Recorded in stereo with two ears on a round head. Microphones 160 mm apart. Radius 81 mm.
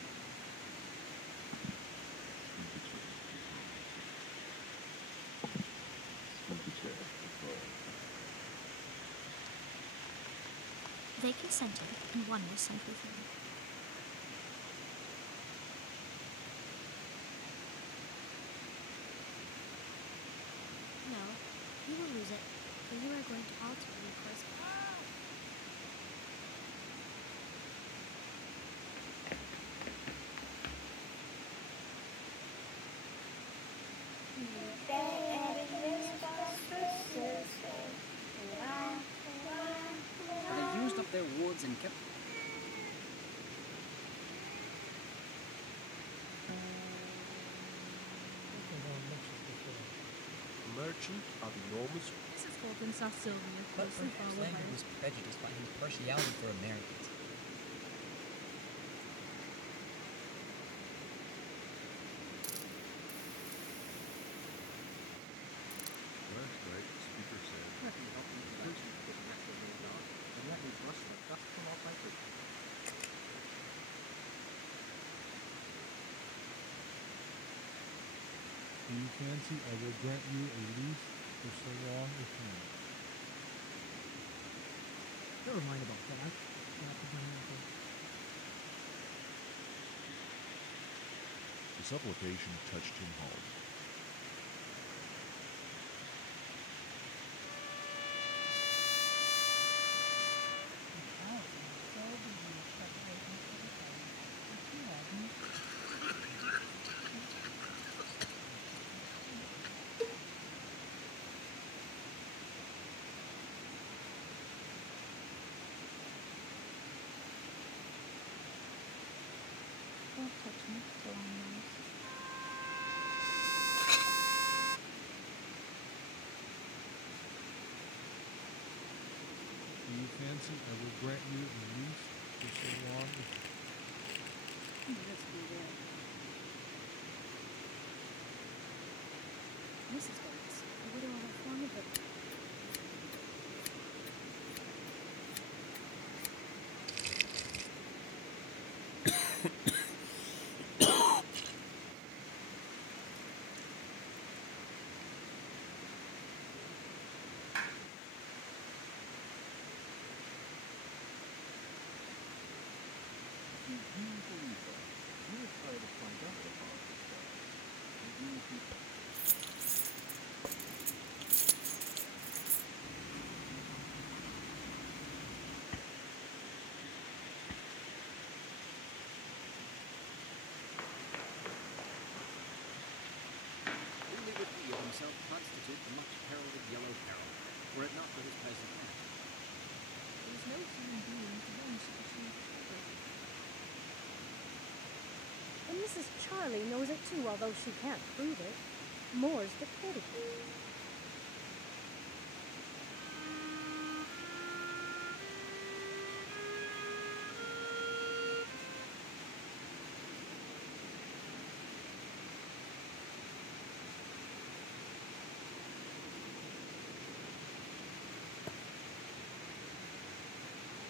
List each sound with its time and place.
1.5 s a squeak: 75° right (ahead or behind)
5.4 s a squeak: 20° left (ahead or behind)
11.2 s a woman speaking: 75° right (ahead or behind)
21.1 s a woman speaking: 65° left (ahead or behind)
24.5 s a scream: 75° left (ahead or behind)
29.0 s running footsteps: 50° left (ahead or behind)
34.4 s singing: 10° left (ahead or behind)
40.5 s a man speaking: 55° left (ahead or behind)
42.1 s a cat meowing: 60° right (ahead or behind)
46.5 s a guitar: 55° right (ahead or behind)
48.5 s a man speaking: 40° right (ahead or behind)
50.6 s a man speaking: 5° left (ahead or behind)
52.3 s a woman speaking: 55° right (ahead or behind)
53.8 s a man speaking: 45° right (ahead or behind)
56.2 s a snare drum: 60° right (ahead or behind)
62.4 s a hiss: 20° right (ahead or behind)
66.3 s a man speaking: 65° left (ahead or behind)
67.8 s a man speaking: 70° right (ahead or behind)
72.8 s a camera shutter: 50° left (ahead or behind)
78.9 s a man speaking: 40° right (ahead or behind)
85.5 s a man speaking: 70° left (ahead or behind)
91.8 s a man speaking: 40° left (ahead or behind)
97.4 s a trumpet: 35° left (ahead or behind)
100.9 s a woman speaking: 45° right (ahead or behind)
105.4 s a cough: 55° left (ahead or behind)
110.0 s a cowbell: centre (ahead or behind)
120.2 s a woman speaking: 5° right (ahead or behind)
122.0 s a trumpet: 15° right (ahead or behind)
123.8 s a clink: 20° left (ahead or behind)
129.9 s a man speaking: 70° left (ahead or behind)
132.4 s crumpling: 60° left (ahead or behind)
134.9 s a woman speaking: 45° left (ahead or behind)
139.9 s a woman speaking: 20° right (ahead or behind)
141.9 s scissors: 75° left (ahead or behind)
146.9 s crumpling: 45° right (ahead or behind)
149.1 s a cough: 35° left (ahead or behind)
151.3 s a splash: 50° right (ahead or behind)
157.6 s a clap: 85° right
163.5 s a man speaking: 30° right (ahead or behind)
168.7 s keys jangling: 30° right (ahead or behind)
172.8 s writing: 45° left (ahead or behind)
175.7 s a drawer: 40° left (ahead or behind)
180.8 s running footsteps: 15° left (ahead or behind); by 185.0 s centre (ahead or behind)
184.1 s a man speaking: 60° right (ahead or behind)
190.3 s a woman speaking: 60° right (ahead or behind)
195.7 s a woman speaking: 15° right (ahead or behind)
200.1 s a piano: 10° right (ahead or behind)
202.9 s a violin: 65° right (ahead or behind)
218.5 s a thud: 20° left (ahead or behind)